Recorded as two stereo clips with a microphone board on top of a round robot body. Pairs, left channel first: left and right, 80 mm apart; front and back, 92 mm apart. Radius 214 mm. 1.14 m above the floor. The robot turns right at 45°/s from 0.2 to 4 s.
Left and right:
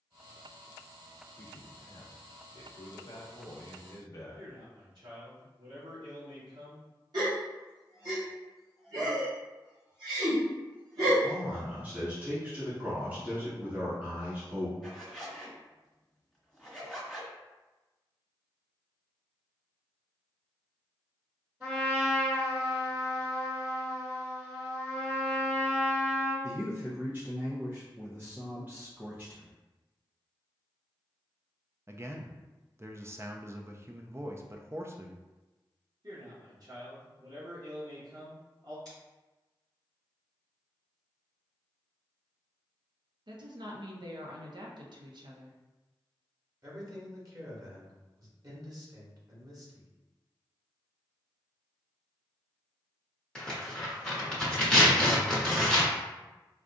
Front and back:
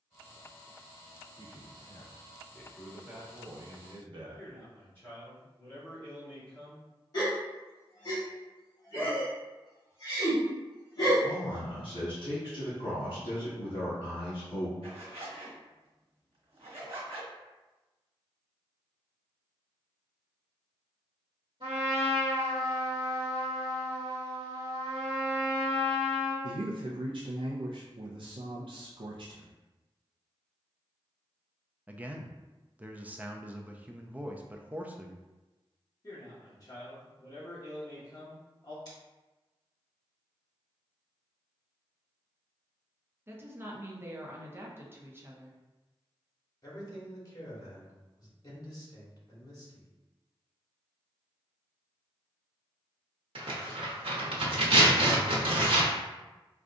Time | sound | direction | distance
1.4 | a man speaking | 25° left | 0.9 m
4.4 | a man speaking | 70° right | 1.9 m
7.1 | a gasp | 50° right | 1.0 m
11.2 | a man speaking | 20° right | 1.4 m
14.8 | a zipper | straight behind | 1.5 m
21.6 | a trumpet | 160° right | 1.3 m
26.4 | a man speaking | 155° right | 0.5 m
31.9 | a man speaking | 115° right | 0.6 m
36.0 | a man speaking | 50° right | 1.1 m
38.9 | scissors | 45° right | 1.1 m
43.3 | a woman speaking | 115° right | 0.7 m
46.6 | a man speaking | 45° right | 1.7 m
53.4 | tearing paper | 175° left | 1.1 m